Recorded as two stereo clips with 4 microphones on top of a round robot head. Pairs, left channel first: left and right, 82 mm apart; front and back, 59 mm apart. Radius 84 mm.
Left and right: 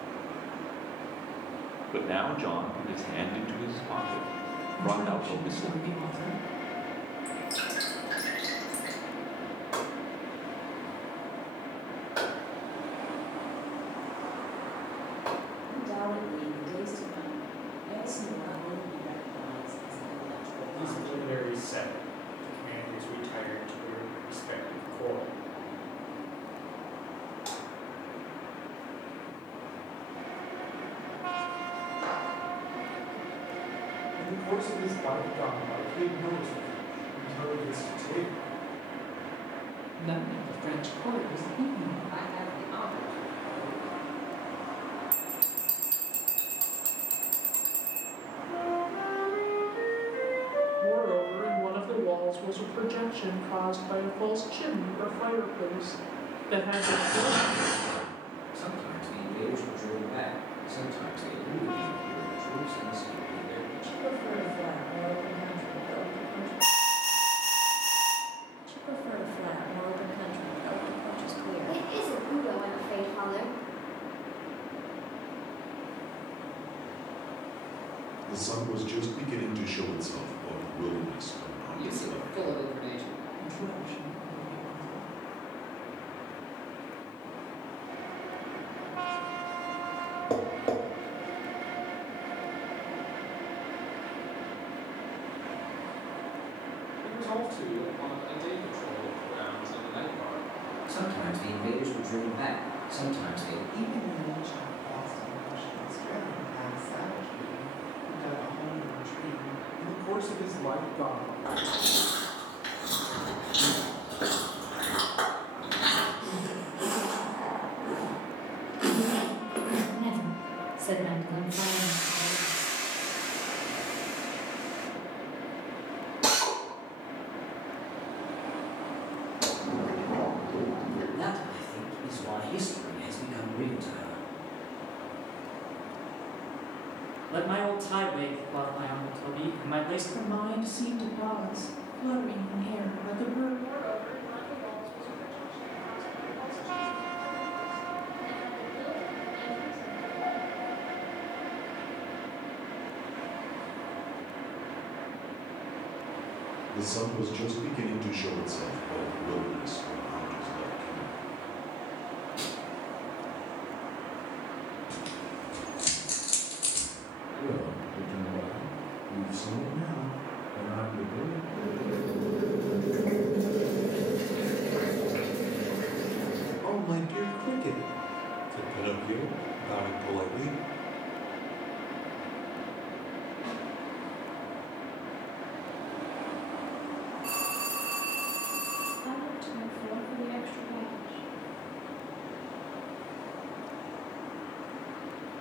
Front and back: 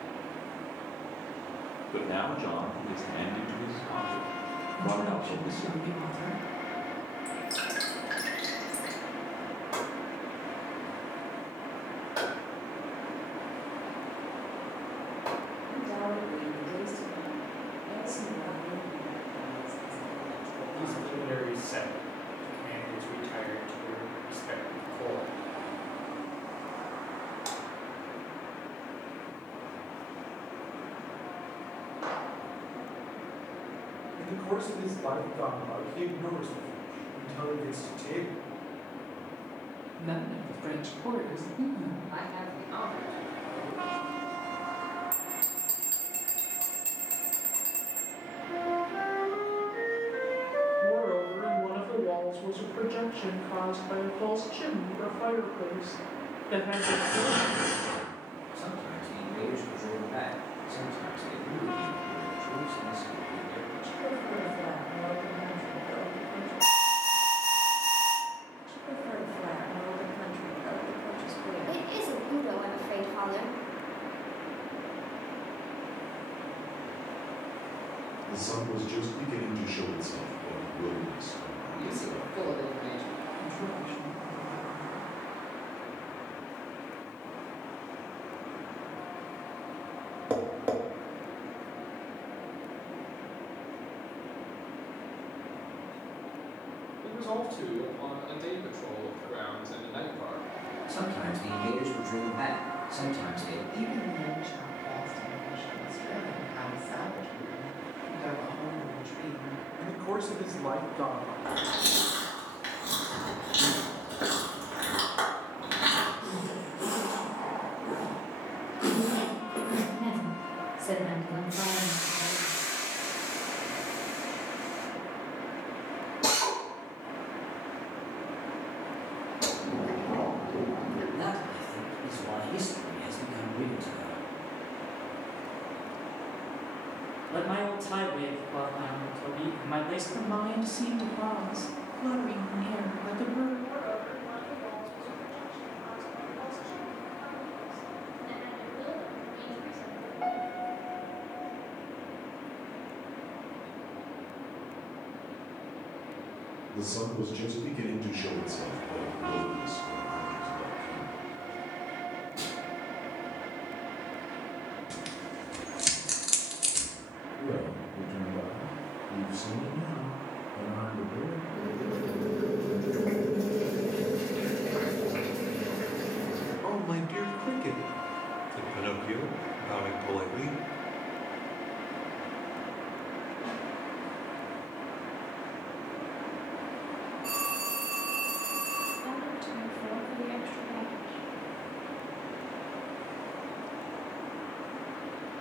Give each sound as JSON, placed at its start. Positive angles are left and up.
{"t": 1.9, "sound": "a man speaking", "azimuth_deg": -15, "distance_m": 0.8}
{"t": 4.8, "sound": "a man speaking", "azimuth_deg": -140, "distance_m": 1.6}
{"t": 7.2, "sound": "dripping", "azimuth_deg": 75, "distance_m": 1.7}
{"t": 9.7, "sound": "chopping", "azimuth_deg": -150, "distance_m": 1.9}
{"t": 15.7, "sound": "a woman speaking", "azimuth_deg": -150, "distance_m": 0.9}
{"t": 20.7, "sound": "a man speaking", "azimuth_deg": 60, "distance_m": 1.3}
{"t": 27.4, "sound": "a splash", "azimuth_deg": 165, "distance_m": 0.8}
{"t": 32.0, "sound": "a gunshot", "azimuth_deg": -130, "distance_m": 0.6}
{"t": 34.2, "sound": "a man speaking", "azimuth_deg": 75, "distance_m": 1.3}
{"t": 40.0, "sound": "a woman speaking", "azimuth_deg": -115, "distance_m": 0.6}
{"t": 42.1, "sound": "a man speaking", "azimuth_deg": -150, "distance_m": 1.7}
{"t": 45.1, "sound": "a bell", "azimuth_deg": -110, "distance_m": 1.1}
{"t": 48.5, "sound": "a flute", "azimuth_deg": 80, "distance_m": 1.1}
{"t": 50.8, "sound": "a woman speaking", "azimuth_deg": -65, "distance_m": 0.9}
{"t": 56.7, "sound": "tearing paper", "azimuth_deg": 50, "distance_m": 2.0}
{"t": 58.5, "sound": "a man speaking", "azimuth_deg": -80, "distance_m": 1.6}
{"t": 63.8, "sound": "a woman speaking", "azimuth_deg": -50, "distance_m": 1.4}
{"t": 66.6, "sound": "an alarm", "azimuth_deg": 30, "distance_m": 2.0}
{"t": 68.7, "sound": "a woman speaking", "azimuth_deg": -100, "distance_m": 0.5}
{"t": 71.7, "sound": "a woman speaking", "azimuth_deg": 155, "distance_m": 0.7}
{"t": 78.3, "sound": "a man speaking", "azimuth_deg": 0, "distance_m": 1.3}
{"t": 81.8, "sound": "a man speaking", "azimuth_deg": -85, "distance_m": 0.8}
{"t": 83.4, "sound": "a man speaking", "azimuth_deg": 50, "distance_m": 2.0}
{"t": 90.3, "sound": "tapping", "azimuth_deg": 125, "distance_m": 0.6}
{"t": 97.0, "sound": "a man speaking", "azimuth_deg": 70, "distance_m": 1.9}
{"t": 100.9, "sound": "a man speaking", "azimuth_deg": -100, "distance_m": 2.5}
{"t": 103.7, "sound": "a woman speaking", "azimuth_deg": 110, "distance_m": 1.8}
{"t": 109.8, "sound": "a man speaking", "azimuth_deg": 110, "distance_m": 0.5}
{"t": 111.5, "sound": "chewing", "azimuth_deg": 140, "distance_m": 1.3}
{"t": 116.2, "sound": "a zipper", "azimuth_deg": -5, "distance_m": 1.6}
{"t": 119.9, "sound": "a woman speaking", "azimuth_deg": -85, "distance_m": 0.7}
{"t": 121.5, "sound": "a hiss", "azimuth_deg": 25, "distance_m": 1.1}
{"t": 126.2, "sound": "a drill", "azimuth_deg": -15, "distance_m": 1.2}
{"t": 129.6, "sound": "boiling", "azimuth_deg": 50, "distance_m": 2.0}
{"t": 131.1, "sound": "a man speaking", "azimuth_deg": 175, "distance_m": 0.7}
{"t": 137.3, "sound": "a man speaking", "azimuth_deg": -80, "distance_m": 1.0}
{"t": 140.1, "sound": "a woman speaking", "azimuth_deg": 75, "distance_m": 0.8}
{"t": 143.6, "sound": "a woman speaking", "azimuth_deg": -95, "distance_m": 1.8}
{"t": 150.2, "sound": "a piano", "azimuth_deg": 90, "distance_m": 0.6}
{"t": 156.7, "sound": "a man speaking", "azimuth_deg": -5, "distance_m": 1.5}
{"t": 162.4, "sound": "a snare drum", "azimuth_deg": -165, "distance_m": 2.0}
{"t": 164.9, "sound": "tearing paper", "azimuth_deg": 95, "distance_m": 0.8}
{"t": 167.4, "sound": "a man speaking", "azimuth_deg": -35, "distance_m": 1.4}
{"t": 171.5, "sound": "boiling", "azimuth_deg": -90, "distance_m": 1.8}
{"t": 176.6, "sound": "a man speaking", "azimuth_deg": 70, "distance_m": 0.9}
{"t": 183.4, "sound": "a snare drum", "azimuth_deg": -60, "distance_m": 1.6}
{"t": 187.2, "sound": "a phone ringing", "azimuth_deg": -85, "distance_m": 1.9}
{"t": 189.0, "sound": "a woman speaking", "azimuth_deg": 105, "distance_m": 2.0}